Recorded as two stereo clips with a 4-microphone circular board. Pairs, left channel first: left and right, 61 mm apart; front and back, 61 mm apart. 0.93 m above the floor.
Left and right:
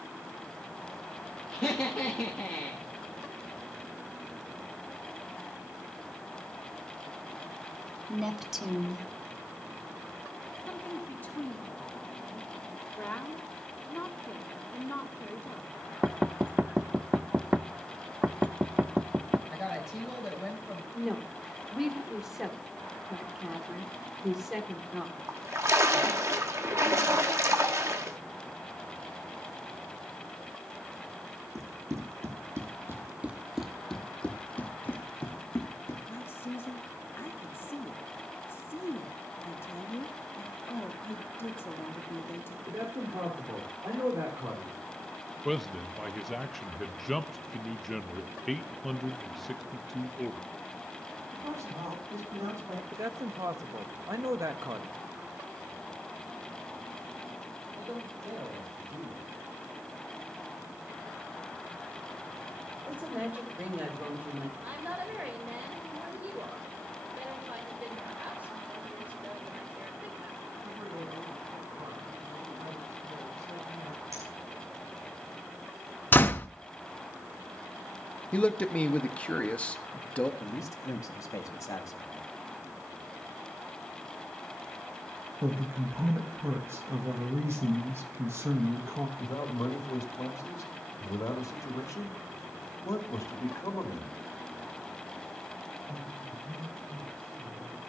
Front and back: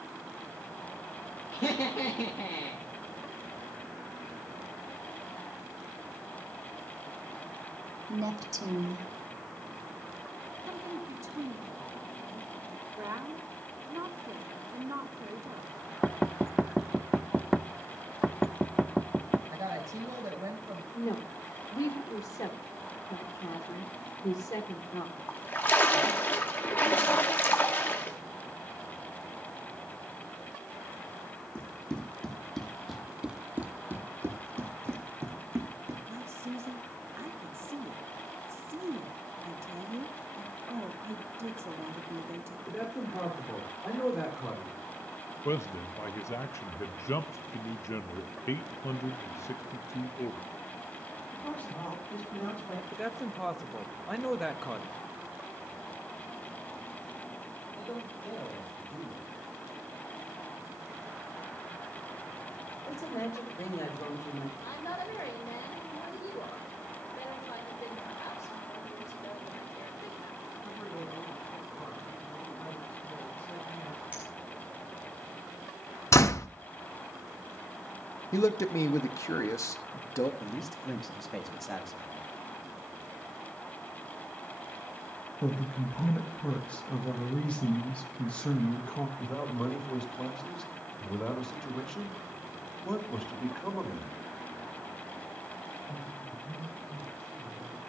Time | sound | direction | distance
1.5 | laughter | 15° left | 1.8 m
8.1 | a woman speaking | 175° right | 1.6 m
10.7 | a woman speaking | 150° left | 2 m
16.0 | knocking | 100° right | 0.5 m
19.5 | a woman speaking | 175° right | 4.5 m
20.9 | a woman speaking | 10° right | 2 m
25.3 | a splash | 55° right | 1.3 m
31.6 | running footsteps | 70° right | 2 m
36.1 | a woman speaking | 140° left | 1.3 m
42.7 | a man speaking | 85° right | 3.5 m
45.5 | a man speaking | 5° left | 0.7 m
51.3 | a man speaking | 65° right | 8.5 m
52.9 | a man speaking | 95° right | 0.9 m
57.8 | a man speaking | 60° right | 4 m
62.9 | a woman speaking | 30° right | 4.5 m
64.6 | a woman speaking | 30° right | 3 m
70.6 | a man speaking | 65° right | 7 m
74.1 | a finger snap | 115° right | 7 m
76.1 | a door slam | 35° left | 0.6 m
78.3 | a man speaking | 25° left | 1.1 m
80.4 | a man speaking | 85° left | 1.5 m
85.4 | a man speaking | 65° right | 1.3 m
89.2 | a man speaking | 80° left | 2.5 m
95.9 | a man speaking | 55° right | 4.5 m